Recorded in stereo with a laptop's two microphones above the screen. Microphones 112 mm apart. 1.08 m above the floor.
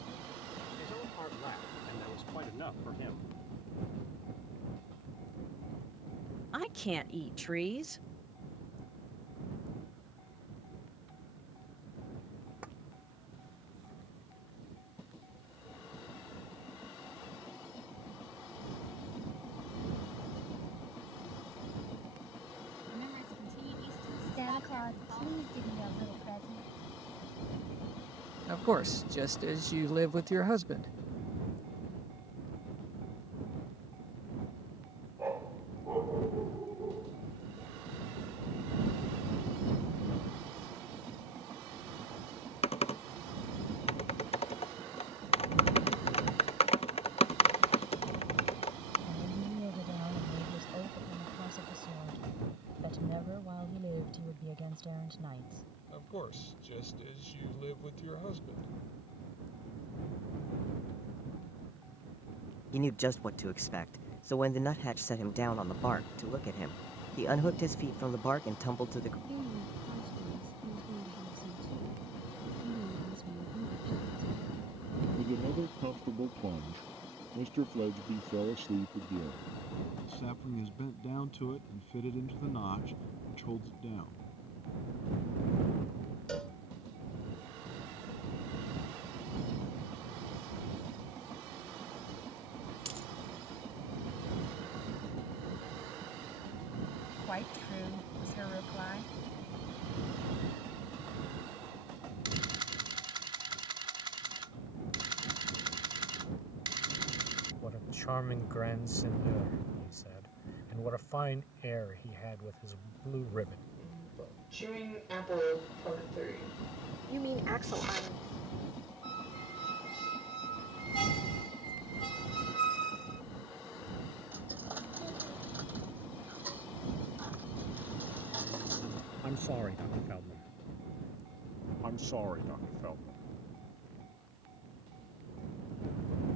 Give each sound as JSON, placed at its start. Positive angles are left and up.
{"t": 0.8, "sound": "a man speaking", "side_deg": 40}
{"t": 6.5, "sound": "a woman speaking", "side_deg": 5}
{"t": 12.6, "sound": "tapping", "side_deg": -15}
{"t": 22.9, "sound": "a woman speaking", "side_deg": -75}
{"t": 24.4, "sound": "a woman speaking", "side_deg": 30}
{"t": 28.5, "sound": "a man speaking", "side_deg": -30}
{"t": 35.2, "sound": "a dog barking", "side_deg": -20}
{"t": 42.6, "sound": "typing on a keyboard", "side_deg": 65}
{"t": 49.1, "sound": "a woman speaking", "side_deg": -50}
{"t": 55.9, "sound": "a man speaking", "side_deg": 90}
{"t": 62.7, "sound": "a man speaking", "side_deg": 20}
{"t": 69.3, "sound": "a woman speaking", "side_deg": -50}
{"t": 75.2, "sound": "a man speaking", "side_deg": -75}
{"t": 80.0, "sound": "a man speaking", "side_deg": 70}
{"t": 86.3, "sound": "a cowbell", "side_deg": 5}
{"t": 92.8, "sound": "a dropped coin", "side_deg": -65}
{"t": 97.2, "sound": "a woman speaking", "side_deg": 20}
{"t": 102.2, "sound": "a camera shutter", "side_deg": -45}
{"t": 107.6, "sound": "a man speaking", "side_deg": 25}
{"t": 113.8, "sound": "chewing", "side_deg": 0}
{"t": 117.1, "sound": "a woman speaking", "side_deg": -30}
{"t": 119.0, "sound": "a squeak", "side_deg": 55}
{"t": 124.3, "sound": "a dropped coin", "side_deg": -15}
{"t": 129.2, "sound": "a man speaking", "side_deg": -20}
{"t": 131.8, "sound": "a man speaking", "side_deg": -35}